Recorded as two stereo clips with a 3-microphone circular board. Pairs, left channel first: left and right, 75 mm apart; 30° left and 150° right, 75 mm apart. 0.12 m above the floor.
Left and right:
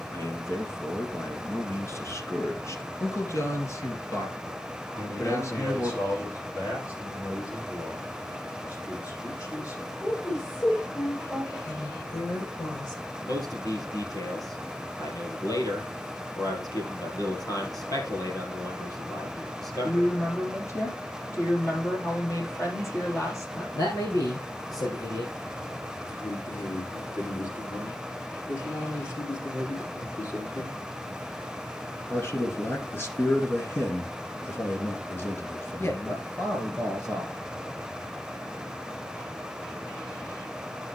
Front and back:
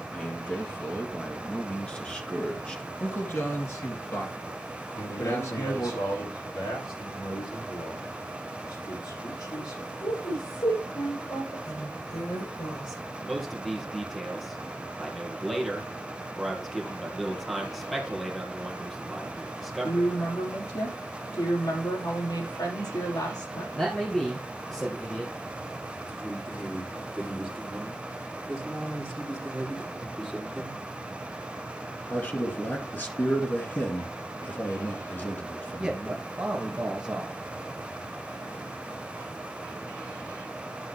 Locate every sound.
0.1 s a man speaking: 95° left, 2 m
3.0 s a man speaking: 65° left, 2 m
5.0 s a man speaking: 50° left, 5 m
10.0 s a woman speaking: 40° left, 8.5 m
11.7 s a woman speaking: 55° left, 7 m
13.3 s a man speaking: 120° left, 2.5 m
19.8 s a woman speaking: 45° left, 4 m
23.8 s a man speaking: 110° left, 2 m
26.1 s a man speaking: 125° left, 5 m
32.1 s a man speaking: 70° left, 1.8 m
35.8 s a man speaking: 135° left, 1.9 m